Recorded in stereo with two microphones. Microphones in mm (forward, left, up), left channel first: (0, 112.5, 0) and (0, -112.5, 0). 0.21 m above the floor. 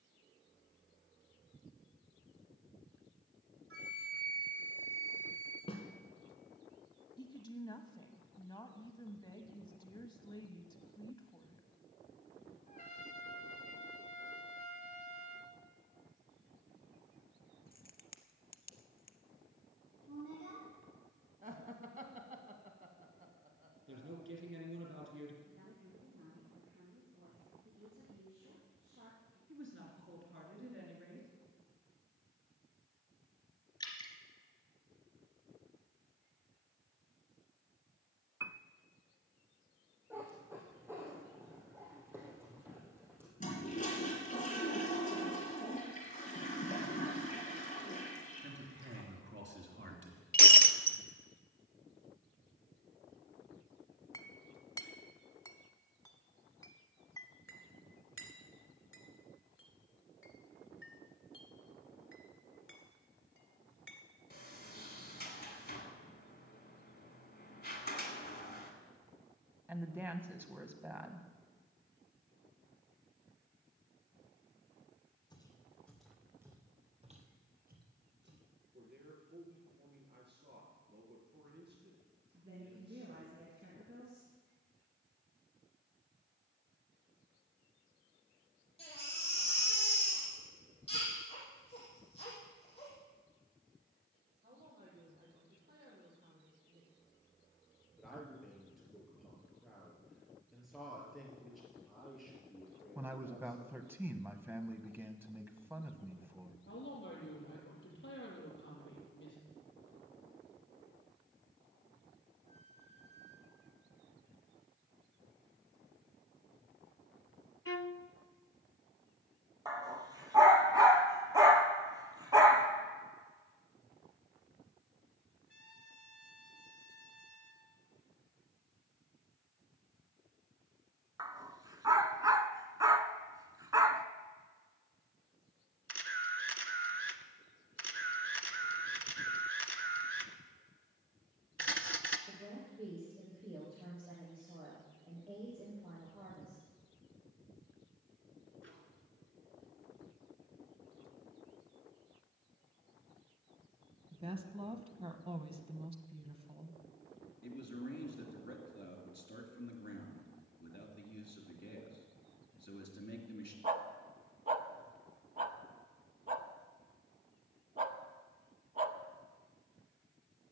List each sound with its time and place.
3.7 s a flute: 85° right, 3.5 m
5.7 s a snare drum: 25° left (ahead or behind), 2 m
7.2 s a woman speaking: 20° left (ahead or behind), 1.1 m
12.7 s a trumpet: 35° left (ahead or behind), 1.7 m
17.7 s a crack: 40° left (ahead or behind), 0.6 m
20.1 s a woman speaking: 65° right (ahead or behind), 6.5 m
21.4 s laughter: 40° right (ahead or behind), 2.0 m
23.9 s a man speaking: 70° right (ahead or behind), 4 m
25.4 s a woman speaking: 65° right (ahead or behind), 5.5 m
29.5 s a woman speaking: 65° right (ahead or behind), 3.5 m
33.8 s dripping: 20° left (ahead or behind), 2.0 m
38.4 s a piano: 15° right (ahead or behind), 0.6 m
40.1 s a cat meowing: 10° right (ahead or behind), 3 m
43.4 s a toilet flushing: 35° left (ahead or behind), 3.5 m
48.4 s a man speaking: 60° right (ahead or behind), 3 m
50.3 s breaking glass: 45° left (ahead or behind), 0.8 m
54.1 s a clink: 15° left (ahead or behind), 1.1 m
57.5 s a clink: 65° left (ahead or behind), 2.0 m
64.3 s a sliding door: 50° left (ahead or behind), 1.8 m
69.7 s a woman speaking: 10° right (ahead or behind), 1.1 m
75.3 s footsteps: 20° left (ahead or behind), 3 m; by 78.5 s 55° right (ahead or behind), 3.5 m
78.7 s a man speaking: 50° right (ahead or behind), 4 m
82.3 s a woman speaking: 50° right (ahead or behind), 3 m
88.8 s a baby crying: 25° left (ahead or behind), 6 m
94.4 s a woman speaking: 45° right (ahead or behind), 6 m
98.0 s a man speaking: centre (ahead or behind), 4.5 m
103.0 s a man speaking: 10° right (ahead or behind), 1.0 m
106.7 s a woman speaking: 60° left (ahead or behind), 4.5 m
112.5 s a squeak: 30° left (ahead or behind), 2.0 m
117.7 s a violin: 75° left (ahead or behind), 0.6 m
119.7 s a dog barking: 15° right (ahead or behind), 1.5 m
125.5 s a trumpet: 65° left (ahead or behind), 2 m
131.2 s a dog barking: 15° right (ahead or behind), 0.6 m
135.9 s a camera shutter: 65° right (ahead or behind), 0.7 m
142.3 s a woman speaking: 25° right (ahead or behind), 4.5 m
148.6 s a microwave: 65° right (ahead or behind), 2 m
154.1 s a woman speaking: 25° right (ahead or behind), 1.1 m
157.4 s a man speaking: 55° left (ahead or behind), 2.5 m
163.6 s a dog barking: 40° right (ahead or behind), 0.7 m